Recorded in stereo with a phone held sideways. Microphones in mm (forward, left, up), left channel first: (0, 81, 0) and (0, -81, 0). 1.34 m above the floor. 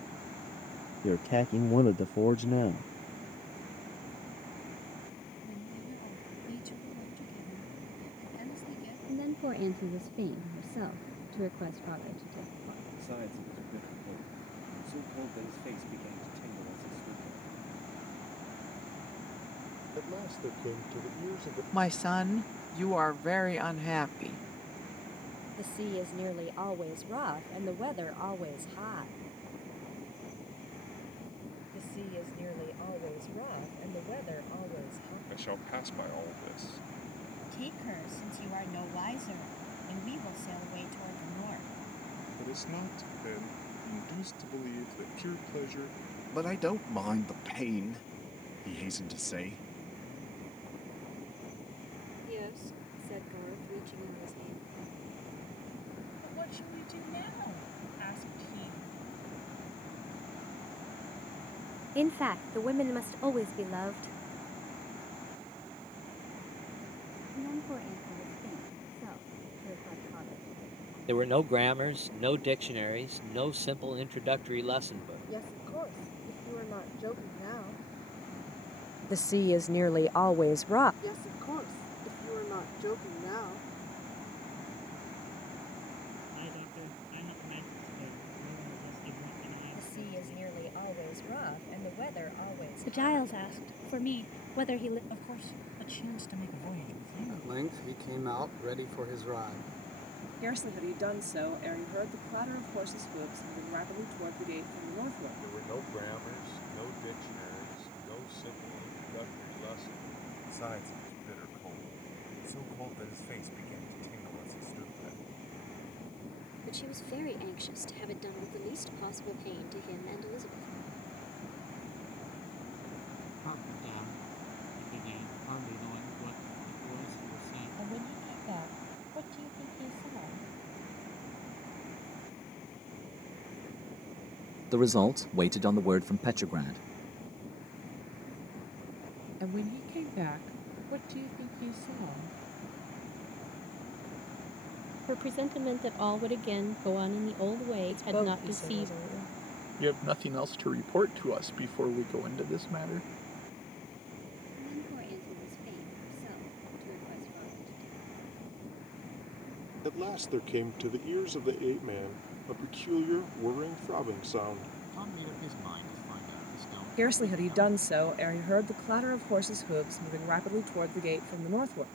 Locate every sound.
1.0 s a man speaking: 50° left (ahead or behind)
5.5 s a woman speaking: 65° left (ahead or behind)
9.1 s a woman speaking: 85° right
13.0 s a man speaking: 85° right
19.9 s a man speaking: 30° right (ahead or behind)
21.7 s a woman speaking: 5° left (ahead or behind)
25.6 s a woman speaking: 30° right (ahead or behind)
31.7 s a woman speaking: 55° left (ahead or behind)
35.3 s a man speaking: 80° left
37.5 s a woman speaking: 55° left (ahead or behind)
42.4 s a man speaking: 80° left
46.3 s a man speaking: centre (ahead or behind)
52.3 s a woman speaking: 60° right (ahead or behind)
56.2 s a woman speaking: 70° left (ahead or behind)
62.0 s a woman speaking: 10° right (ahead or behind)
67.3 s a woman speaking: 10° right (ahead or behind)
71.1 s a man speaking: 40° right (ahead or behind)
75.3 s a woman speaking: 25° left (ahead or behind)
79.1 s a woman speaking: 20° left (ahead or behind)
81.0 s a woman speaking: 25° left (ahead or behind)
86.3 s a man speaking: 45° right (ahead or behind)
89.8 s a woman speaking: 70° left (ahead or behind)
92.9 s a woman speaking: 55° left (ahead or behind)
95.1 s a man speaking: 60° left (ahead or behind)
97.3 s a man speaking: 25° right (ahead or behind)
100.4 s a woman speaking: 90° right
105.4 s a man speaking: 25° left (ahead or behind)
110.5 s a man speaking: 15° left (ahead or behind)
116.7 s a woman speaking: 75° left (ahead or behind)
123.4 s a man speaking: 40° left (ahead or behind)
127.8 s a woman speaking: 35° right (ahead or behind)
134.7 s a man speaking: 20° right (ahead or behind)
139.4 s a woman speaking: 80° right
145.1 s a woman speaking: 40° right (ahead or behind)
147.9 s a woman speaking: 35° left (ahead or behind)
149.8 s a man speaking: 30° right (ahead or behind)
154.6 s a woman speaking: 75° right (ahead or behind)
159.8 s a man speaking: 45° right (ahead or behind)
164.9 s a man speaking: 25° right (ahead or behind)
167.0 s a woman speaking: 70° right (ahead or behind)